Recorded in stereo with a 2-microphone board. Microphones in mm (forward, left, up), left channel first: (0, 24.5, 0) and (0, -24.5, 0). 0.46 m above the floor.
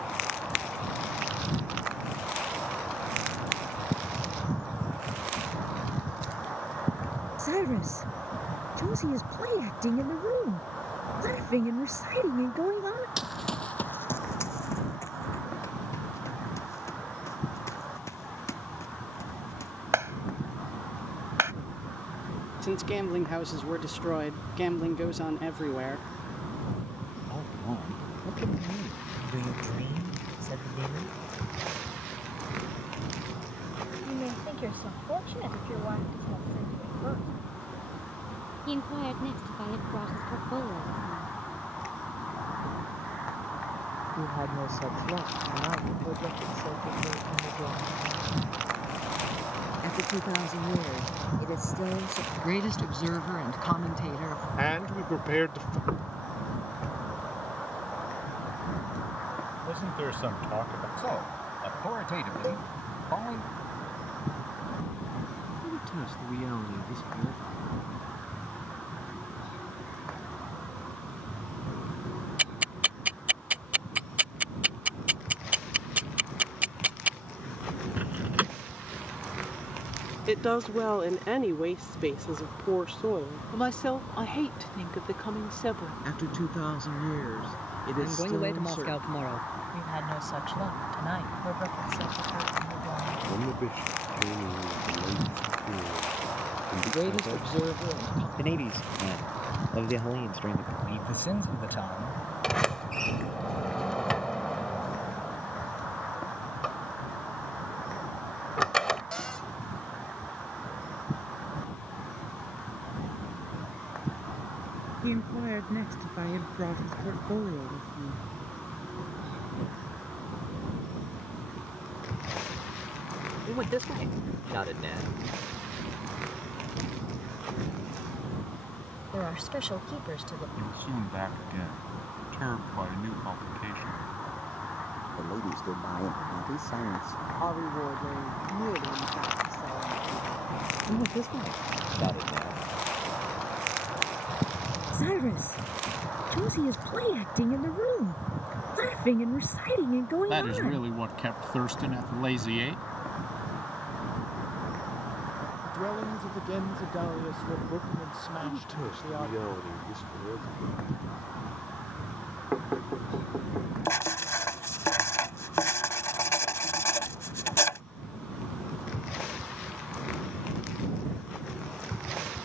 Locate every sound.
7.4 s a woman speaking: 85° right
13.2 s running footsteps: 15° right (ahead or behind); by 19.7 s 75° left (ahead or behind)
19.9 s a clap: 65° right (ahead or behind)
22.6 s a man speaking: centre (ahead or behind)
27.3 s a man speaking: 30° left (ahead or behind)
29.2 s a man speaking: 60° right (ahead or behind)
34.0 s a woman speaking: 35° right (ahead or behind)
38.7 s a woman speaking: 15° left (ahead or behind)
44.2 s a woman speaking: 70° right (ahead or behind)
49.8 s a woman speaking: 80° left
52.3 s a woman speaking: 15° left (ahead or behind)
54.6 s a man speaking: 15° left (ahead or behind)
55.9 s knocking: 80° right
59.7 s a man speaking: 35° right (ahead or behind)
61.0 s a man speaking: 30° left (ahead or behind)
62.4 s a cowbell: 75° right (ahead or behind)
65.6 s a man speaking: 15° left (ahead or behind)
72.4 s ticking: 35° right (ahead or behind)
78.0 s a door slam: 35° right (ahead or behind)
80.3 s a woman speaking: 15° right (ahead or behind)
83.5 s a woman speaking: 25° left (ahead or behind)
86.0 s a woman speaking: 15° left (ahead or behind)
88.0 s a man speaking: 40° left (ahead or behind)
89.7 s a woman speaking: centre (ahead or behind)
93.3 s a man speaking: 50° left (ahead or behind)
96.8 s a woman speaking: 10° left (ahead or behind)
98.4 s a man speaking: 30° left (ahead or behind)
100.8 s a man speaking: 40° left (ahead or behind)
102.4 s a sliding door: 15° left (ahead or behind)
109.1 s a cupboard door: 20° left (ahead or behind)
115.0 s a woman speaking: 80° right
123.5 s a man speaking: 40° right (ahead or behind)
129.1 s a woman speaking: 15° right (ahead or behind)
130.6 s a man speaking: 40° right (ahead or behind)
135.2 s a man speaking: 80° left
137.4 s a woman speaking: 60° left (ahead or behind)
140.9 s a man speaking: 65° left (ahead or behind)
144.9 s a woman speaking: 45° left (ahead or behind)
150.3 s a man speaking: 10° right (ahead or behind)
155.6 s a man speaking: 10° left (ahead or behind)
158.4 s a man speaking: 10° left (ahead or behind)
162.5 s knocking: 25° right (ahead or behind)
163.8 s writing: 65° left (ahead or behind)